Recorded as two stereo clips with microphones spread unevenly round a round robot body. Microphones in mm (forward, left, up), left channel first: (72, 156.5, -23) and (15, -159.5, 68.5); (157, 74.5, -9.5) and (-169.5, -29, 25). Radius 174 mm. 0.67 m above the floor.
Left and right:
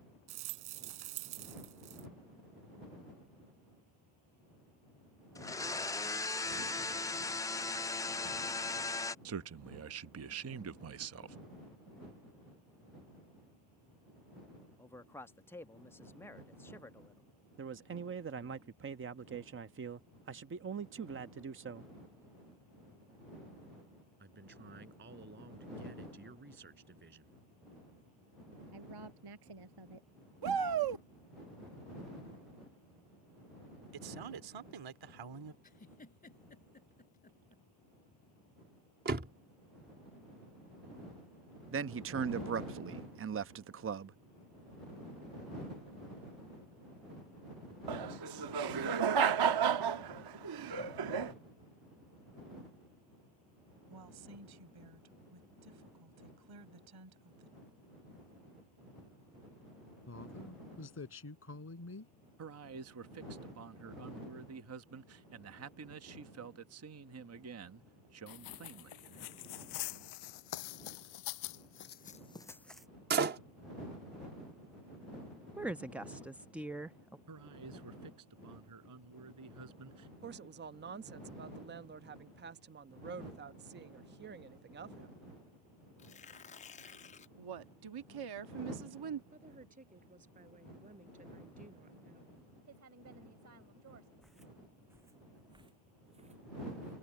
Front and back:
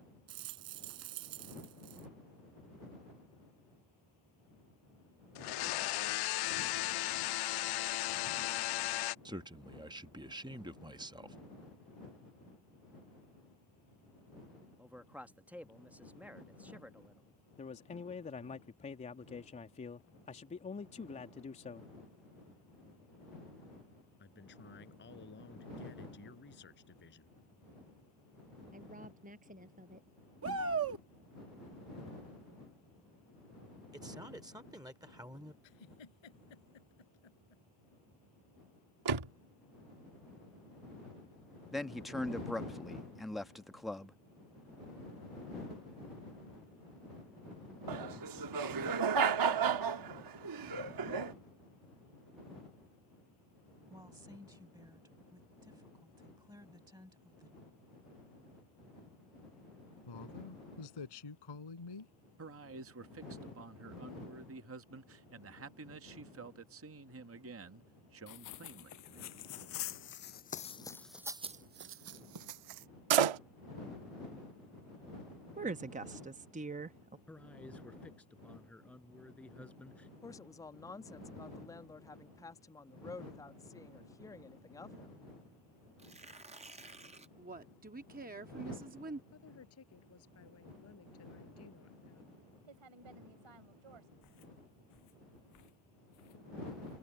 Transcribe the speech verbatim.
Certainly I should be ashamed of myself. Over across the table, Missus Meredith shivered a little. If there was any way that I might repay the obligation I feel, I should be only too glad to do so. I've been trying all along to get into your research division. I robbed Maxineff of it. Woo! It sounded something like the howling of... Then he turned abruptly and left the club. While Saint Hubert with difficulty cleared the tent of the... Father, was that you calling me? Her eyes were fixed upon her unworthy husband, and the happiness she felt at seeing him again shone plainly in her. Where is Augustus, dear? Oh. Her eyes were fixed upon her unworthy husband. Of course it was all nonsense about the landlord having passed him on the road without seeing or hearing anything of him. What do we care for Missus Win? Whether her ticket was by way of Leamington, I do not know. His having been in the asylum of Dorset.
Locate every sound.
0.3 s a rattle: 125° right
5.3 s a blender: 5° left
9.2 s a man speaking: 90° right
14.8 s a man speaking: 105° left
17.6 s a man speaking: 40° right
24.2 s a man speaking: 45° right
28.7 s a woman speaking: 95° right
30.4 s a shout: 115° right
33.9 s a man speaking: 80° right
35.6 s a giggle: 15° left
39.0 s a door slam: 170° right
41.7 s a man speaking: 60° right
47.9 s laughter: 130° right
53.9 s a woman speaking: 80° right
60.1 s a man speaking: 30° left
62.4 s a man speaking: 140° right
68.3 s running footsteps: 55° left; by 72.9 s 175° left
73.1 s a door slam: 165° right
75.6 s a woman speaking: 145° left
77.3 s a man speaking: 70° right
80.2 s a woman speaking: 40° right
86.0 s tearing paper: 125° left
87.4 s a woman speaking: 95° right
89.3 s a woman speaking: 35° right
92.7 s a woman speaking: 150° right
94.2 s footsteps: 15° right; by 96.9 s 40° right